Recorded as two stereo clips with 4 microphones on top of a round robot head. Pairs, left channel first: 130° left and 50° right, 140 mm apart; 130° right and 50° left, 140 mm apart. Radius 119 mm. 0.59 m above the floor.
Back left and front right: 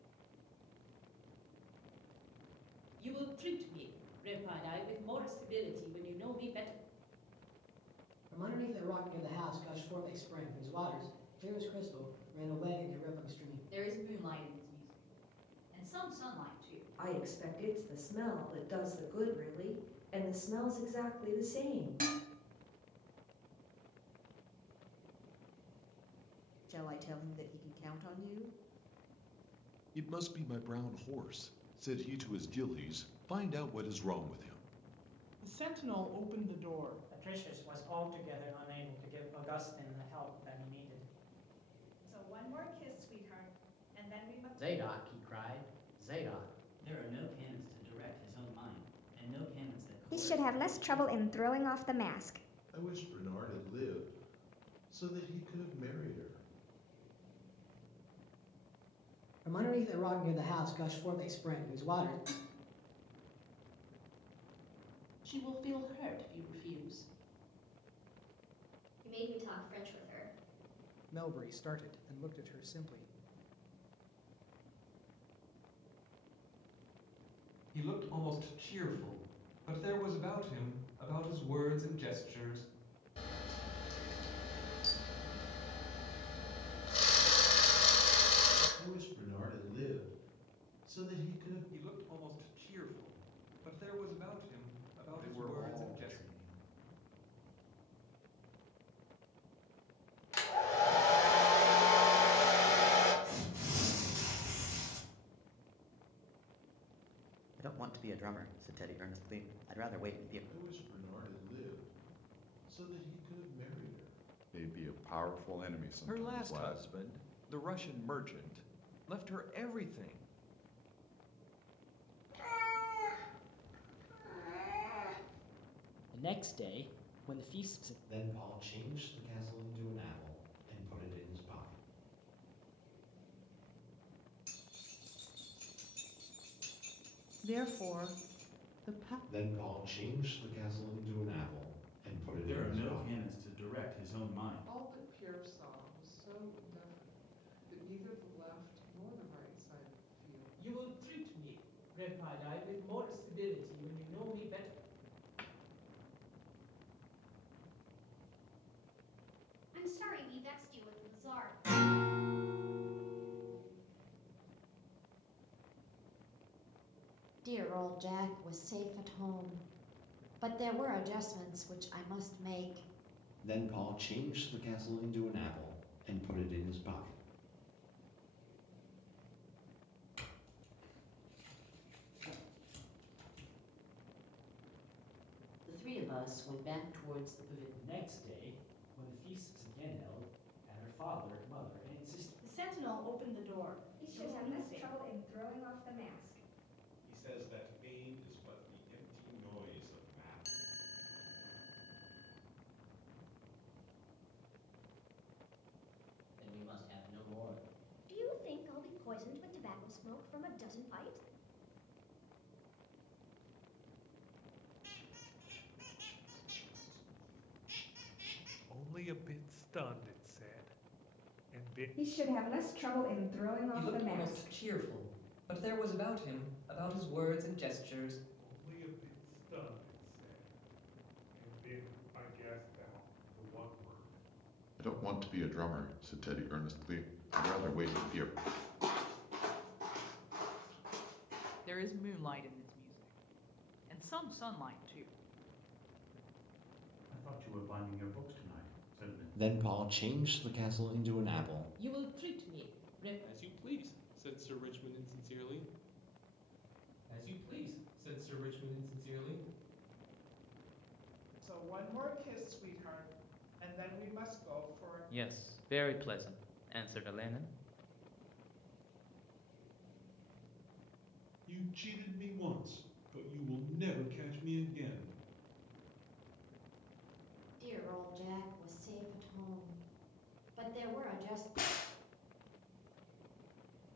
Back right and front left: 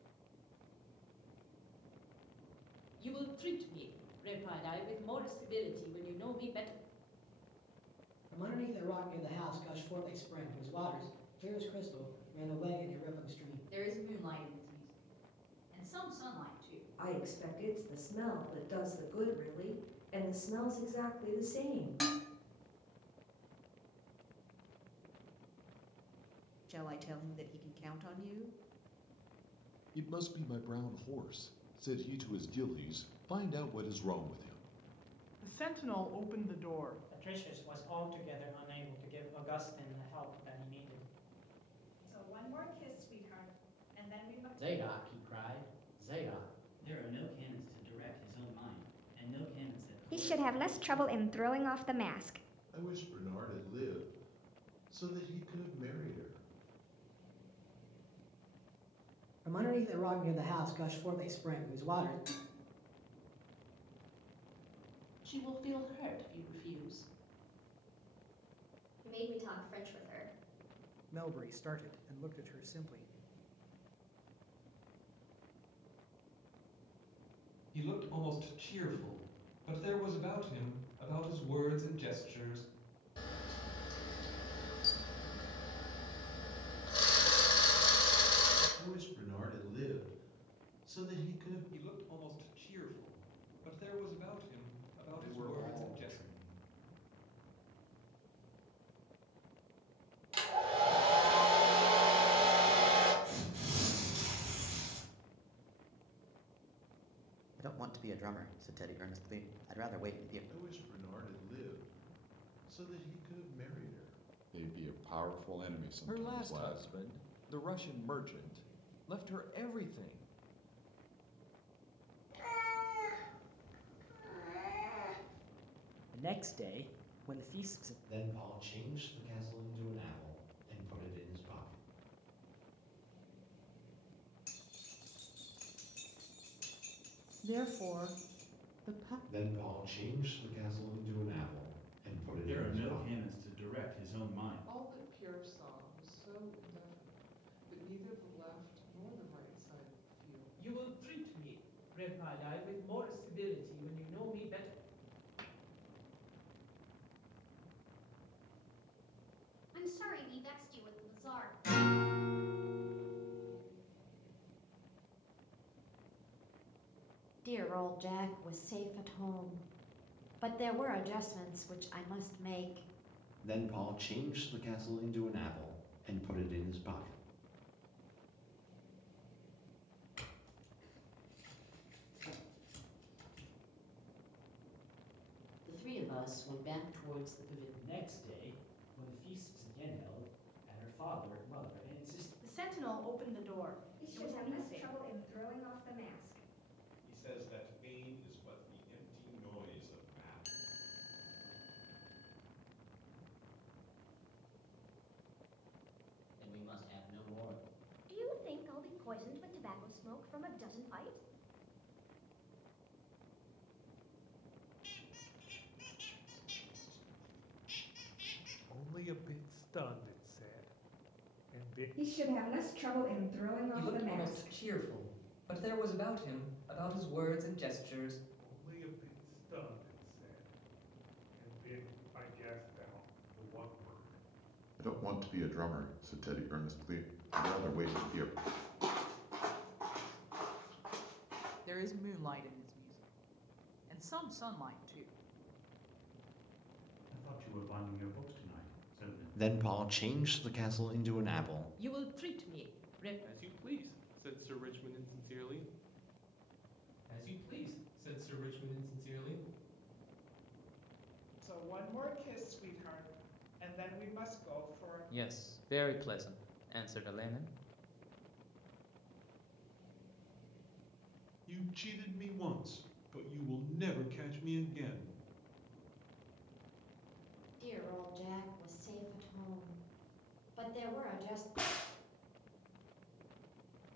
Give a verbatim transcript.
You will treat me, replied I, with more civility when you know me better. From underneath a rock near the house gushed forth a spring, whose waters, clear as crystal, ran away in a rippling stream. There is moonlight in this music, and some sunlight too. I expect it's the smell that does the good, really, and the smell's exactly the same. Shall I tell him that he can count on you? It must be my brown horse, said he to his gillies. Find out what is wrong with him. The sentinel opened the door. Patricius was altogether unable to give Augustine the help that he needed. So one more kiss, sweetheart, and then we must... Zadok, he cried. Zadok. There are no canons to direct his own mind, and no canons that... He should have less trouble in throwing off the mask. I wish Bernard had lived, so that he could have married her. From underneath a rock near the house gushed forth a spring, whose waters... She will feel hurt if you refuse. You made me talk French with her. Melbury started and looked at her simply. He looked almost cheerful, but there was about him, about his words and gestures... I wish Bernard had lived, so that he could have... He looked almost cheerful, but there was about him, about his words and gestures... I don't want to be a drummer, said Teddy earnestly. I'd rather wait and be a... I wish Bernard had lived, so that he could have married her. They'd be a powerful enemy sometimes, her last lad. husband, the Russian merchant, left her everything. The next day, when the feast was... Then Paul changed the castle into an apple and put it in his pocket. Therefore, the pa- Then Paul changed the castle into an apple and put it there in his pocket. There are no canons to direct his own mind. All that Pierre saw was so indefinite that neither the left nor the right side of the field... You will treat me, replied I, with more civility when you know me better. I'm sorry we vexed you with the bazaar. Dear old Jack was safe at home, but there were adjustments which I must make. Then Paul changed the castle into an apple and put it in his pocket. The three of us went back towards the pavilion. The next day, when the feast was again held, at her father, mother, and sister... The sentinel opened the door. He should have less trouble in throwing off the mask. He says that fame is but the empty noise of battle. Then we must have no more. Do you think I'll be poisoned with tobacco smoke from a dozen pipes? Only a bit stunned, it said. And bit... He should have less trouble in throwing off the mask. He looked almost cheerful, but there was about him, about his words and gestures... Only a bit stunned, it said. And then I gasped out the one word. I don't want to be a drummer, said Teddy earnestly. I'd rather wait and be a... There is moonlight in this music, and some sunlight too. I thought you were binding your books tonight, said Miss... Then Paul changed the castle into an apple. You will treat me, Red... As you please, said Sir Richmond insincerely. As you please, said Sir Richmond insincerely. So one more kiss, sweetheart, and then we must go for... Yes, very pleasant, answered Helena. You cheated me once, but you will never catch me again. Dear old Jack was safe at home, but there were adjustments.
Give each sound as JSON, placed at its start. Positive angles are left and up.
{"t": 3.0, "sound": "a woman speaking", "azimuth_deg": -80, "distance_m": 1.5}
{"t": 8.3, "sound": "a man speaking", "azimuth_deg": -100, "distance_m": 1.5}
{"t": 13.7, "sound": "a woman speaking", "azimuth_deg": 5, "distance_m": 2.5}
{"t": 17.0, "sound": "a woman speaking", "azimuth_deg": -150, "distance_m": 2.5}
{"t": 22.0, "sound": "dishes clattering", "azimuth_deg": -40, "distance_m": 1.4}
{"t": 26.7, "sound": "a woman speaking", "azimuth_deg": 140, "distance_m": 0.9}
{"t": 29.9, "sound": "a man speaking", "azimuth_deg": -140, "distance_m": 0.6}
{"t": 35.4, "sound": "a woman speaking", "azimuth_deg": -55, "distance_m": 0.8}
{"t": 37.1, "sound": "a man speaking", "azimuth_deg": -115, "distance_m": 1.8}
{"t": 42.1, "sound": "a woman speaking", "azimuth_deg": -135, "distance_m": 2.5}
{"t": 44.6, "sound": "a man speaking", "azimuth_deg": 30, "distance_m": 1.6}
{"t": 46.8, "sound": "a man speaking", "azimuth_deg": -135, "distance_m": 3.0}
{"t": 50.1, "sound": "a woman speaking", "azimuth_deg": 120, "distance_m": 0.5}
{"t": 52.7, "sound": "a man speaking", "azimuth_deg": 85, "distance_m": 1.4}
{"t": 59.5, "sound": "a man speaking", "azimuth_deg": 100, "distance_m": 1.1}
{"t": 62.3, "sound": "dishes clattering", "azimuth_deg": -120, "distance_m": 3.0}
{"t": 65.2, "sound": "a woman speaking", "azimuth_deg": -175, "distance_m": 1.6}
{"t": 69.0, "sound": "a woman speaking", "azimuth_deg": -20, "distance_m": 2.0}
{"t": 71.1, "sound": "a man speaking", "azimuth_deg": 105, "distance_m": 0.6}
{"t": 77.7, "sound": "a man speaking", "azimuth_deg": -160, "distance_m": 2.0}
{"t": 83.2, "sound": "a camera shutter", "azimuth_deg": 175, "distance_m": 1.2}
{"t": 88.8, "sound": "a man speaking", "azimuth_deg": -35, "distance_m": 2.5}
{"t": 91.7, "sound": "a man speaking", "azimuth_deg": -120, "distance_m": 1.4}
{"t": 95.2, "sound": "a man speaking", "azimuth_deg": -155, "distance_m": 1.5}
{"t": 100.3, "sound": "a hair dryer", "azimuth_deg": 70, "distance_m": 1.6}
{"t": 103.2, "sound": "tearing paper", "azimuth_deg": 20, "distance_m": 2.0}
{"t": 107.6, "sound": "a man speaking", "azimuth_deg": 5, "distance_m": 0.7}
{"t": 110.5, "sound": "a man speaking", "azimuth_deg": -35, "distance_m": 1.0}
{"t": 114.5, "sound": "a man speaking", "azimuth_deg": 65, "distance_m": 0.7}
{"t": 116.1, "sound": "a man speaking", "azimuth_deg": -155, "distance_m": 0.6}
{"t": 122.3, "sound": "a cat meowing", "azimuth_deg": -155, "distance_m": 0.9}
{"t": 126.1, "sound": "a man speaking", "azimuth_deg": 110, "distance_m": 0.6}
{"t": 128.1, "sound": "a man speaking", "azimuth_deg": -5, "distance_m": 3.0}
{"t": 134.5, "sound": "keys jangling", "azimuth_deg": -105, "distance_m": 3.5}
{"t": 137.4, "sound": "a woman speaking", "azimuth_deg": 30, "distance_m": 0.7}
{"t": 139.3, "sound": "a man speaking", "azimuth_deg": 40, "distance_m": 1.9}
{"t": 142.4, "sound": "a man speaking", "azimuth_deg": 60, "distance_m": 2.5}
{"t": 144.7, "sound": "a woman speaking", "azimuth_deg": 0, "distance_m": 1.6}
{"t": 150.6, "sound": "a woman speaking", "azimuth_deg": -115, "distance_m": 3.0}
{"t": 155.4, "sound": "a cupboard door", "azimuth_deg": 65, "distance_m": 0.9}
{"t": 159.7, "sound": "a woman speaking", "azimuth_deg": -75, "distance_m": 1.8}
{"t": 161.6, "sound": "a guitar", "azimuth_deg": -125, "distance_m": 1.7}
{"t": 167.4, "sound": "a woman speaking", "azimuth_deg": -65, "distance_m": 1.1}
{"t": 173.4, "sound": "a man speaking", "azimuth_deg": 160, "distance_m": 0.8}
{"t": 180.2, "sound": "a clink", "azimuth_deg": -105, "distance_m": 3.5}
{"t": 185.7, "sound": "a woman speaking", "azimuth_deg": -130, "distance_m": 2.5}
{"t": 187.8, "sound": "a man speaking", "azimuth_deg": -165, "distance_m": 2.0}
{"t": 192.4, "sound": "a woman speaking", "azimuth_deg": -30, "distance_m": 1.7}
{"t": 194.0, "sound": "a woman speaking", "azimuth_deg": -130, "distance_m": 3.0}
{"t": 197.1, "sound": "a man speaking", "azimuth_deg": -85, "distance_m": 2.0}
{"t": 200.4, "sound": "a chime", "azimuth_deg": -165, "distance_m": 0.7}
{"t": 206.4, "sound": "a man speaking", "azimuth_deg": -120, "distance_m": 2.5}
{"t": 208.1, "sound": "a woman speaking", "azimuth_deg": 130, "distance_m": 1.0}
{"t": 214.8, "sound": "a squeak", "azimuth_deg": -125, "distance_m": 1.0}
{"t": 218.7, "sound": "a man speaking", "azimuth_deg": -140, "distance_m": 0.6}
{"t": 222.0, "sound": "a woman speaking", "azimuth_deg": 55, "distance_m": 1.2}
{"t": 223.7, "sound": "a man speaking", "azimuth_deg": -175, "distance_m": 1.7}
{"t": 228.4, "sound": "a man speaking", "azimuth_deg": -10, "distance_m": 2.5}
{"t": 234.8, "sound": "a man speaking", "azimuth_deg": 50, "distance_m": 1.0}
{"t": 237.3, "sound": "footsteps", "azimuth_deg": 135, "distance_m": 1.0}
{"t": 241.7, "sound": "a woman speaking", "azimuth_deg": 70, "distance_m": 0.6}
{"t": 247.1, "sound": "a man speaking", "azimuth_deg": -130, "distance_m": 2.0}
{"t": 249.3, "sound": "a man speaking", "azimuth_deg": -45, "distance_m": 0.7}
{"t": 251.8, "sound": "a woman speaking", "azimuth_deg": -35, "distance_m": 0.7}
{"t": 253.2, "sound": "a man speaking", "azimuth_deg": 125, "distance_m": 0.8}
{"t": 257.1, "sound": "a man speaking", "azimuth_deg": -100, "distance_m": 3.5}
{"t": 261.4, "sound": "a woman speaking", "azimuth_deg": -100, "distance_m": 1.5}
{"t": 265.1, "sound": "a man speaking", "azimuth_deg": -165, "distance_m": 0.6}
{"t": 271.5, "sound": "a man speaking", "azimuth_deg": -40, "distance_m": 1.2}
{"t": 277.6, "sound": "a woman speaking", "azimuth_deg": -85, "distance_m": 2.0}
{"t": 281.6, "sound": "a crack", "azimuth_deg": 150, "distance_m": 0.7}